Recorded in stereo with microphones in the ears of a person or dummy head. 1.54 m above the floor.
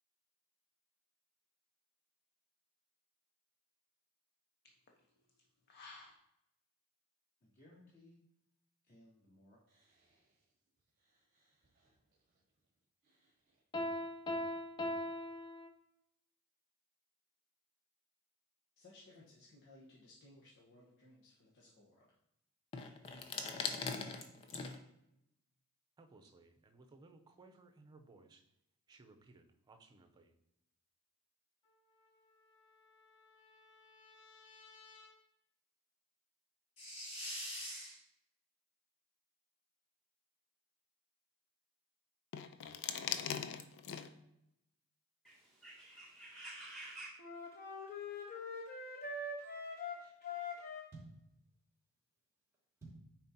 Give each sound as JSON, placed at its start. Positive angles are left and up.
{"t": 4.7, "sound": "a pop", "side_deg": 55, "distance_m": 1.0}
{"t": 7.4, "sound": "a man speaking", "side_deg": 50, "distance_m": 2.5}
{"t": 9.7, "sound": "whispering", "side_deg": -45, "distance_m": 1.6}
{"t": 13.7, "sound": "a piano", "side_deg": 25, "distance_m": 0.7}
{"t": 18.8, "sound": "a man speaking", "side_deg": 65, "distance_m": 1.2}
{"t": 22.7, "sound": "dripping", "side_deg": 30, "distance_m": 0.7}
{"t": 26.0, "sound": "a man speaking", "side_deg": -20, "distance_m": 0.7}
{"t": 31.6, "sound": "a trumpet", "side_deg": 25, "distance_m": 2.5}
{"t": 36.8, "sound": "a hiss", "side_deg": 35, "distance_m": 2.5}
{"t": 42.3, "sound": "dripping", "side_deg": 65, "distance_m": 0.5}
{"t": 45.2, "sound": "a bird", "side_deg": 0, "distance_m": 0.8}
{"t": 47.2, "sound": "a flute", "side_deg": 45, "distance_m": 1.0}
{"t": 50.9, "sound": "a thud", "side_deg": -10, "distance_m": 3.5}